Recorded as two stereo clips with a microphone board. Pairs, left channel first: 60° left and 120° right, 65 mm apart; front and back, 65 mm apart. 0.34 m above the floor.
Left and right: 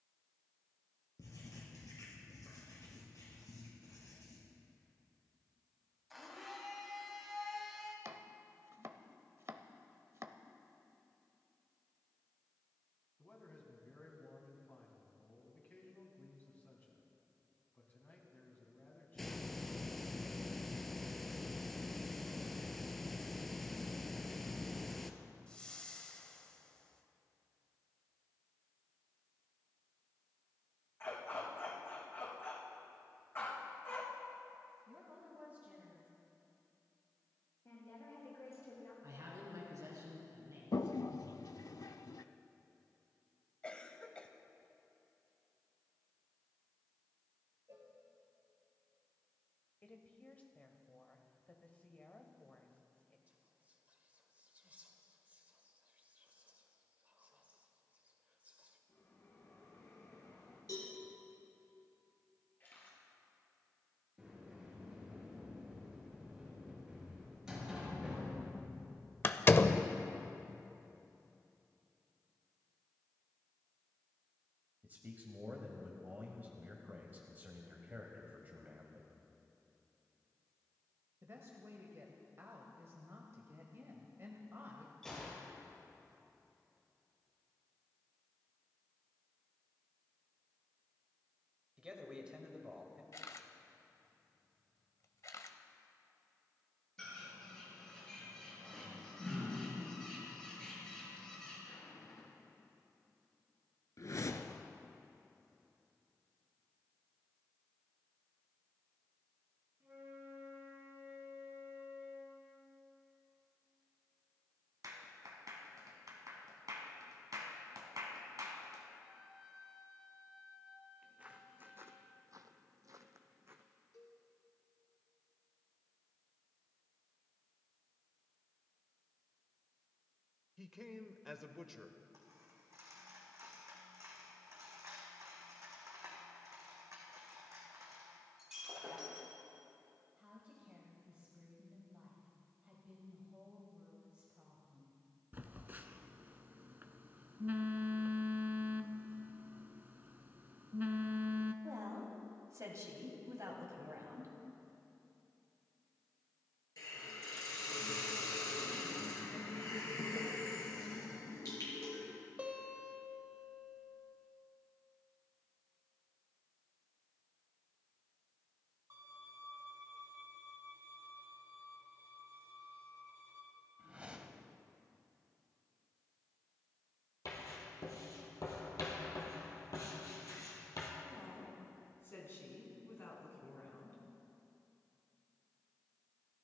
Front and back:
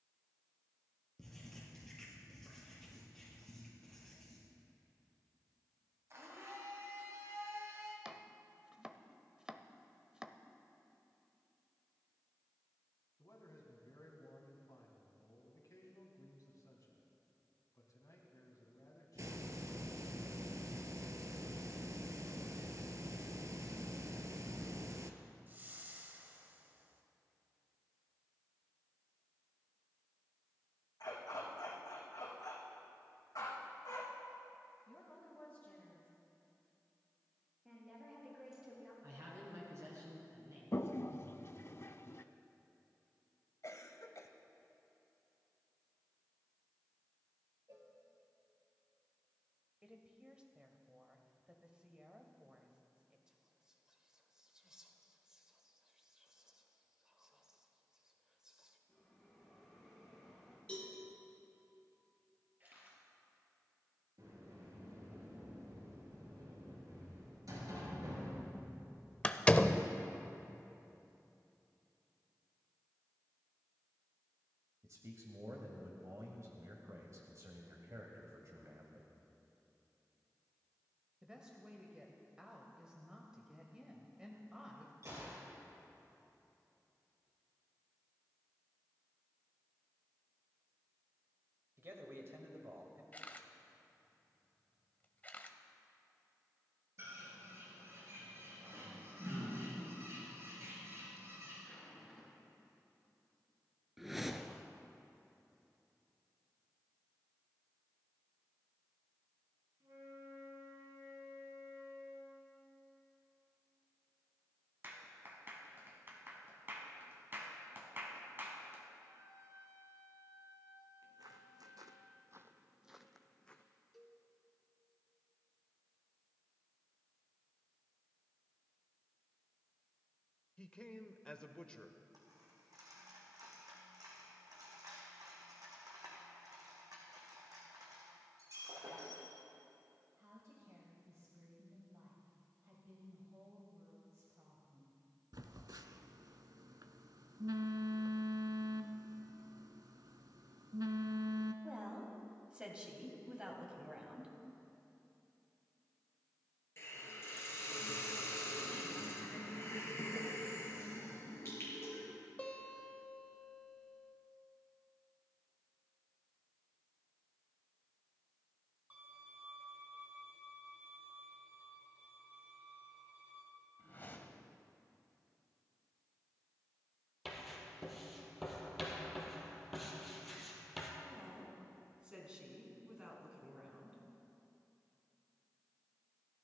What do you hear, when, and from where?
1.2 s writing: 80° left, 4.5 m
6.1 s a blender: 150° left, 2.5 m
8.1 s chopping: 105° right, 0.7 m
13.2 s a man speaking: 5° left, 3 m
19.1 s a hiss: 145° left, 1.0 m
25.5 s a whoosh: 130° left, 1.2 m
31.0 s a dog barking: 10° left, 4.5 m
34.9 s a woman speaking: 65° right, 2.5 m
37.6 s a woman speaking: 100° left, 6.5 m
39.0 s a man speaking: 145° right, 4 m
40.7 s a toilet flushing: 45° left, 0.5 m
43.6 s a cough: 5° right, 1.3 m
47.7 s a cowbell: 150° right, 3 m
49.8 s a woman speaking: 115° left, 1.6 m
53.3 s whispering: 115° right, 1.4 m
58.9 s a bell: 90° left, 6.5 m
60.7 s a cowbell: 70° left, 6.5 m
62.6 s a camera shutter: 120° left, 4 m
64.2 s a sliding door: 160° left, 6 m
69.2 s a door slam: 55° left, 0.6 m
74.8 s a man speaking: 175° right, 1.6 m
81.2 s a woman speaking: 105° right, 1.4 m
85.0 s a gunshot: 140° left, 4.5 m
91.8 s a man speaking: 175° left, 1.9 m
93.1 s a camera shutter: 60° left, 0.9 m
97.0 s a bird: 140° left, 6.5 m
101.6 s a zipper: 85° left, 3.5 m
104.0 s a whoosh: 95° left, 0.8 m
109.8 s a flute: 170° right, 4.5 m
114.8 s a clap: 125° right, 2 m
119.0 s a trumpet: 150° left, 3.5 m
121.0 s footsteps: 170° left, 1.6 m; by 123.6 s 70° right, 1.4 m
123.9 s a cowbell: 90° left, 2.5 m
130.6 s a man speaking: 45° right, 0.9 m
132.1 s a dropped coin: 160° right, 3.5 m
138.4 s breaking glass: 160° left, 7 m
140.2 s a woman speaking: straight behind, 1.9 m
145.3 s a phone buzzing: straight behind, 0.8 m
151.6 s a woman speaking: 110° right, 2.5 m
156.8 s a hiss: 45° left, 4.5 m
162.4 s a guitar: 60° right, 1.4 m
168.9 s a violin: 120° right, 3 m
173.8 s a whoosh: 50° right, 0.9 m
177.2 s writing: 90° left, 3 m
181.1 s a woman speaking: 110° left, 3.5 m